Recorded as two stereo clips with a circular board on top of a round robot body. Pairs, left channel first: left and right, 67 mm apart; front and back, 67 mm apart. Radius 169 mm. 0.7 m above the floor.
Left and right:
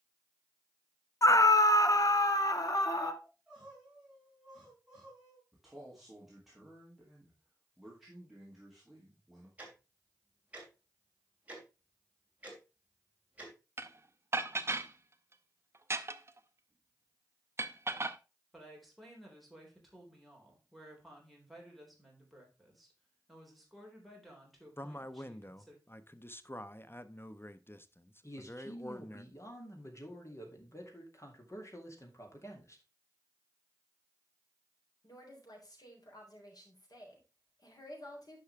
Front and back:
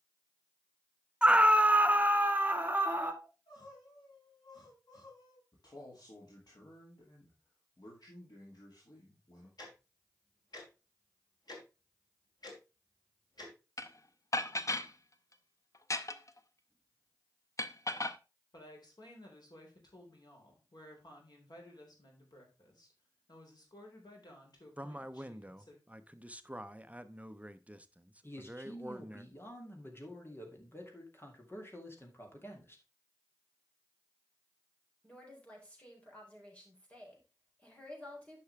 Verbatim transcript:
The tall soldier turned and, lurching dangerously, went up. But I explained that his wife had told me all, whereupon he invited us men to breakfast, and was escorted by Don to a From my window, I could descry, at no great distance, he a very ordinary... beyond the majority of inveterate controversialists and propagandists. Nor does life stream for observation stay. It hurries all too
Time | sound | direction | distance
1.2 | a scream | 105° left | 0.6 m
3.2 | crying | 15° right | 5 m
5.5 | a man speaking | straight ahead | 3 m
9.6 | ticking | 20° right | 2.5 m
13.8 | dishes clattering | 40° right | 0.8 m
18.5 | a woman speaking | straight ahead | 4 m
24.8 | a man speaking | 120° left | 0.8 m
28.2 | a man speaking | 50° left | 2.5 m
35.0 | a woman speaking | 70° left | 4 m